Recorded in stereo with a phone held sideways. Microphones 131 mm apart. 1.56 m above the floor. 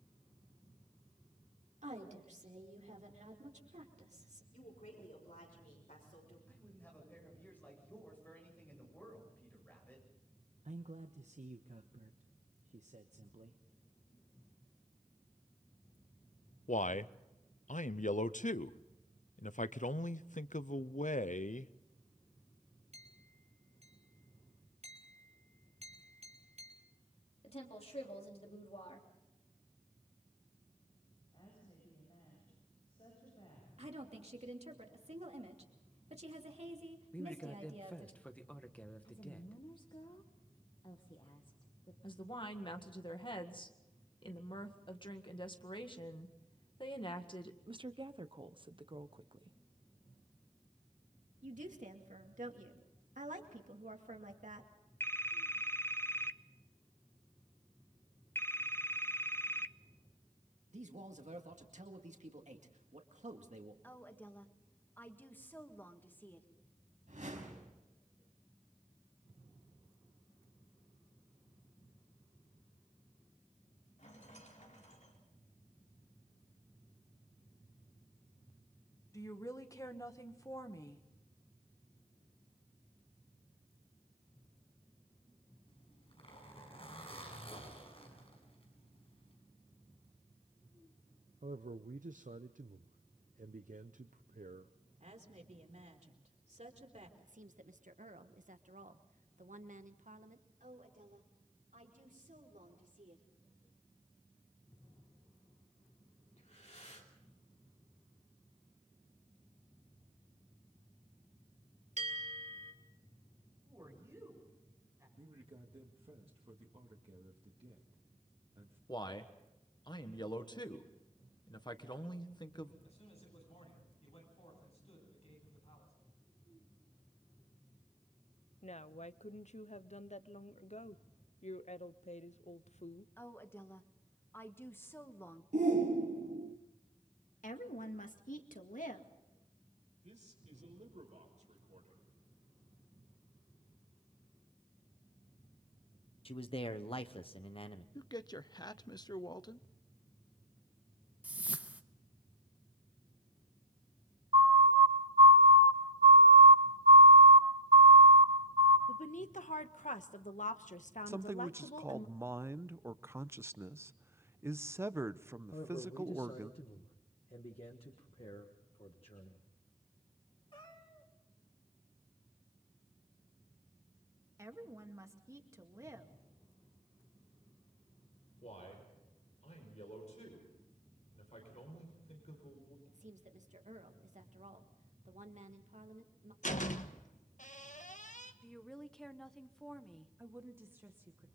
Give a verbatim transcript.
I dare say you haven't had much practice. You will greatly oblige me, Basoto. I wouldn't have a pair of ears like yours for anything in the world, Peter Rabbit. I'm glad to see you, Cuthbert, she said simply. Why, I am yellow too, and if I could only think of a way... The temple shrivels into the boudoir. I don't think she could interpret a single image, but she has a hazy, we misty idea of first for the oracle of the dead. As a girl? Elsie asked. As the wine mounted to their heads, in the mirth of drink and desperation, they enacted, Mister Gathercole, said the girl quickly. You do stand firm, don't you? I like people who are firm like that. These walls of earth ought to tell what these people ate, what clothes they wore. Oh, Adela, I do so long to see it. Do you really care nothing for me? However, we decided to move and began to prepare. As may be imagined, such a bath. It seems that Mister Earl is, after all, the one man in Parliament. Oh, Adela, I do so long to see it. Who are you? We regard them first for the oracle of the dead. And why, I am yellow too. And if I could only think of... As soon as it was morning, he went forth and stood at the gate of the palace. Now, why couldn't you have done that long ago, you addle-pated old fool? Oh, Adela, I do so long... Everyone must eat to live. This is a LibriVox recording. She was there, lifeless and inanimate. You get your hat, Mister Walton? Beneath the hard crust of the lobsters found something which is called mind or consciousness is severed from the However, physical we organ to move and began to prepare for the journey. Everyone must eat to live. Why, I am yellow too. And if I could only think of a... It seems that Mister Earl is, after all, the one man in Parliament... Do you really care nothing for me? I wouldn't distress you, good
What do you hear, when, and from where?
1.8 s a woman speaking: 65° right (ahead or behind), 4.5 m
4.5 s a woman speaking: 85° left, 6.5 m
6.5 s a man speaking: 15° left (ahead or behind), 8.5 m
10.7 s a man speaking: 65° right (ahead or behind), 0.9 m
16.7 s a man speaking: 70° left (ahead or behind), 0.6 m
22.9 s a clink: 60° right (ahead or behind), 4.5 m
27.4 s a woman speaking: 50° left (ahead or behind), 3.5 m
31.3 s a woman speaking: 40° left (ahead or behind), 8.5 m
33.8 s a woman speaking: 55° right (ahead or behind), 3 m
37.1 s a man speaking: 10° left (ahead or behind), 1.4 m
39.0 s a woman speaking: 35° left (ahead or behind), 1.5 m
42.0 s a woman speaking: 40° left (ahead or behind), 1.8 m
47.7 s a woman speaking: 40° right (ahead or behind), 0.9 m
51.4 s a woman speaking: 70° right (ahead or behind), 2.5 m
55.0 s a phone ringing: 15° left (ahead or behind), 0.5 m
60.7 s a man speaking: 65° right (ahead or behind), 1.9 m
63.8 s a woman speaking: 15° left (ahead or behind), 1.8 m
67.1 s a whoosh: 70° right (ahead or behind), 5 m
74.0 s a rattle: 65° left (ahead or behind), 4 m
79.1 s a woman speaking: 25° left (ahead or behind), 1.6 m
85.7 s a zipper: 45° left (ahead or behind), 5 m
91.4 s a man speaking: 80° right, 0.6 m
95.0 s a woman speaking: 65° right (ahead or behind), 4 m
97.2 s a woman speaking: 75° right (ahead or behind), 1.2 m
100.6 s a woman speaking: 80° right, 5.5 m
106.4 s breathing: 55° left (ahead or behind), 2.5 m
112.0 s a bell: 60° right (ahead or behind), 2.5 m
113.6 s a man speaking: 25° right (ahead or behind), 7.5 m
115.2 s a man speaking: 45° right (ahead or behind), 1.6 m
118.9 s a man speaking: 35° left (ahead or behind), 1.3 m
122.8 s a man speaking: 50° left (ahead or behind), 9.5 m
128.6 s a woman speaking: 60° left (ahead or behind), 0.6 m
133.2 s a woman speaking: 15° left (ahead or behind), 1.3 m
135.5 s a shout: 65° right (ahead or behind), 0.9 m
137.4 s a woman speaking: 80° left, 1.8 m
140.0 s a man speaking: 65° right (ahead or behind), 6.5 m
146.2 s a man speaking: 45° left (ahead or behind), 1.0 m
147.9 s a man speaking: 30° left (ahead or behind), 0.6 m
151.2 s a whoosh: 10° right (ahead or behind), 0.8 m
154.3 s a siren: 50° right (ahead or behind), 2.5 m; by 158.8 s 30° right (ahead or behind), 1.8 m
158.9 s a woman speaking: 70° left (ahead or behind), 1.1 m
161.1 s a man speaking: 20° right (ahead or behind), 0.6 m
165.5 s a man speaking: 45° left (ahead or behind), 1.5 m
170.5 s a cat meowing: 40° left (ahead or behind), 2.5 m
174.4 s a woman speaking: 25° right (ahead or behind), 1.9 m
178.4 s a man speaking: 60° left (ahead or behind), 5.5 m
182.8 s a woman speaking: 65° right (ahead or behind), 2 m
186.4 s a door slam: 70° left (ahead or behind), 1.2 m
188.4 s a woman speaking: 5° left (ahead or behind), 1.0 m
190.2 s a woman speaking: 15° right (ahead or behind), 1.2 m